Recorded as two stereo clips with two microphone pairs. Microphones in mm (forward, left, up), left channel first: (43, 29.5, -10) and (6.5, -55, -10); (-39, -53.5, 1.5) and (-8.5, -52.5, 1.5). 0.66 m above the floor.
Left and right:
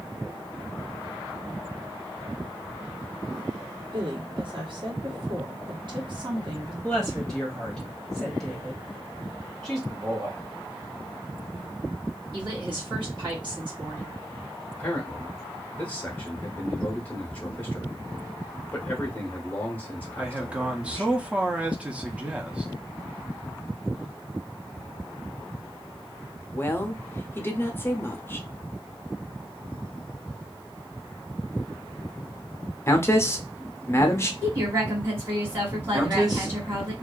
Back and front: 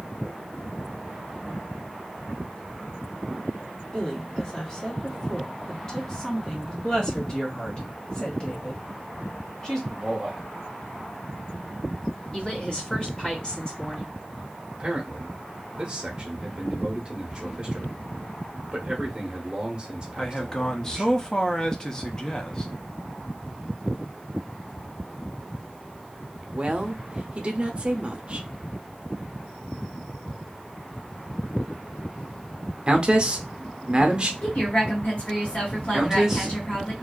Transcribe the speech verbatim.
Billy, as I've said before, it took something... Bless her dear heart, said David. She's my boy. He lit his first pipe since morning. Apparently, this section had been devoted to natural history, but everything had long since passed. I have gone so far as to suggest... Well, he did not say much. Countess? Madam... Keep your recompense for yourself, replied the rat catcher proudly.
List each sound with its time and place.
3.9 s a woman speaking: 120° right, 1.2 m
6.8 s a woman speaking: 145° left, 1.2 m
9.9 s a man speaking: 65° right, 0.6 m
12.3 s a woman speaking: 125° right, 1.8 m
14.7 s a man speaking: 15° left, 0.7 m
20.2 s a man speaking: 175° right, 0.5 m
26.5 s a woman speaking: 20° left, 0.6 m
32.9 s a man speaking: 35° left, 0.6 m
34.4 s a woman speaking: 170° right, 1.7 m
35.9 s a man speaking: 75° right, 0.9 m